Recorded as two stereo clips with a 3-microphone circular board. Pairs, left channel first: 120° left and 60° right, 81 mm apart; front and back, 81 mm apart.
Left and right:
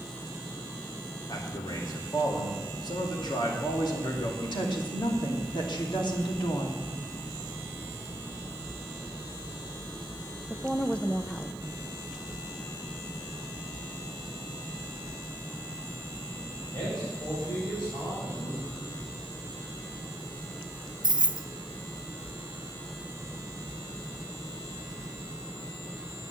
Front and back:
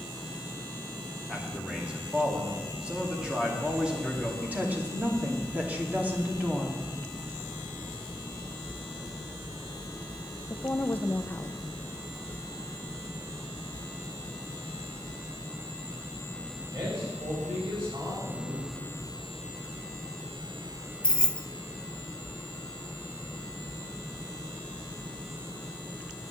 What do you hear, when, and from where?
1.3 s a man speaking: 100° left, 2.5 m
4.4 s a woman speaking: 110° left, 2.5 m
10.5 s a woman speaking: 50° left, 0.5 m
16.7 s a man speaking: 140° left, 5 m
21.0 s keys jangling: 80° right, 0.6 m